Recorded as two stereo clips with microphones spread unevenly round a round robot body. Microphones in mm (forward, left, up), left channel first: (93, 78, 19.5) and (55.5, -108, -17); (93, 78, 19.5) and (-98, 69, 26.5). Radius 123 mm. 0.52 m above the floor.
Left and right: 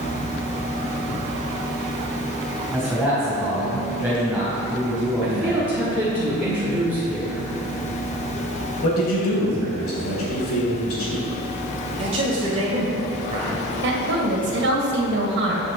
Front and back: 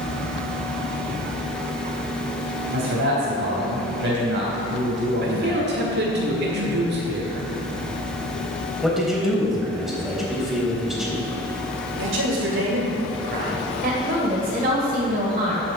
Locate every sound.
2.7 s a man speaking: 170° left, 4 m
5.2 s a man speaking: 175° right, 2.0 m
8.8 s a man speaking: 95° left, 3.5 m
12.0 s a man speaking: 160° right, 2.5 m
13.8 s a woman speaking: 125° right, 2 m